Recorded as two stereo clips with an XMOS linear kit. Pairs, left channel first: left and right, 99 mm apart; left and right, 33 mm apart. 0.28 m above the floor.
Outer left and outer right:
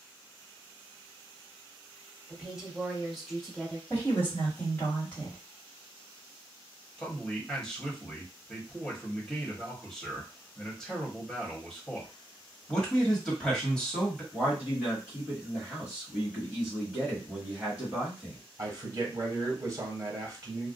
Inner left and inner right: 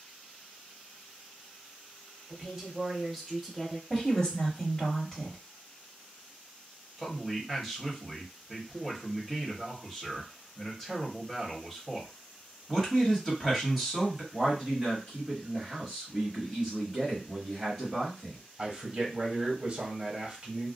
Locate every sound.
2.3 s a woman speaking: 10° right (ahead or behind), 1.0 m; by 3.8 s 5° left (ahead or behind), 1.0 m
3.9 s a woman speaking: 20° left (ahead or behind), 1.7 m
7.0 s a man speaking: 5° left (ahead or behind), 1.1 m
12.7 s a man speaking: 10° left (ahead or behind), 1.4 m
14.3 s a man speaking: 5° right (ahead or behind), 1.5 m
18.6 s a man speaking: 30° right (ahead or behind), 1.0 m